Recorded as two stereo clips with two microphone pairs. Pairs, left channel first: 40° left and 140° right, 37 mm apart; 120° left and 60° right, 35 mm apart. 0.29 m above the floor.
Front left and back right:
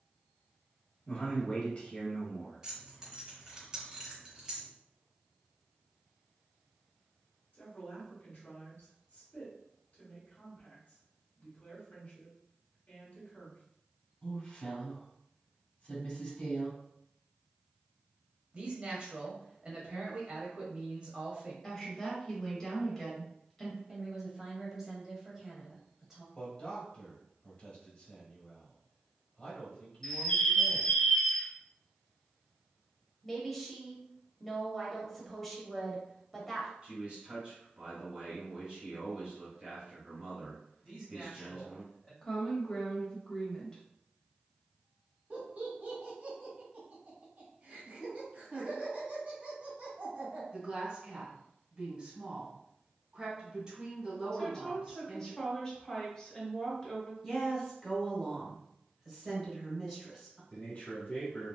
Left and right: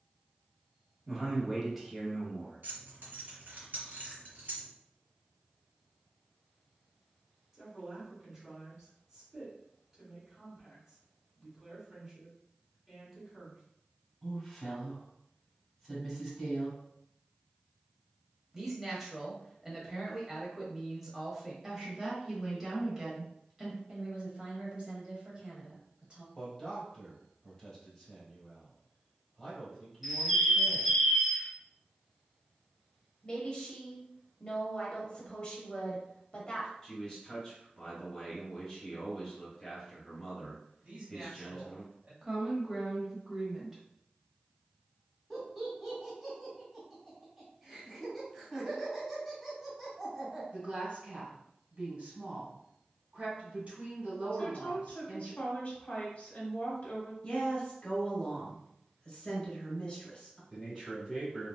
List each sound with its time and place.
1.1 s a man speaking: 20° left, 1.1 m
2.6 s keys jangling: 70° right, 1.7 m
7.5 s a woman speaking: 10° left, 1.5 m
14.2 s a woman speaking: 25° left, 1.8 m
18.5 s a man speaking: 130° right, 1.0 m
21.6 s a woman speaking: 5° right, 1.2 m
23.9 s a woman speaking: 70° right, 1.3 m
26.4 s a man speaking: 55° left, 1.4 m
30.0 s a bird: straight ahead, 0.7 m
33.2 s a woman speaking: 115° left, 0.9 m
36.8 s a man speaking: 175° right, 1.6 m
40.8 s a man speaking: 50° right, 1.8 m
42.2 s a woman speaking: 10° right, 1.0 m
45.3 s laughter: 140° right, 1.3 m
50.5 s a woman speaking: 80° right, 1.9 m
54.3 s a woman speaking: 95° left, 1.2 m
57.2 s a woman speaking: 140° left, 1.2 m
60.5 s a man speaking: 40° left, 1.5 m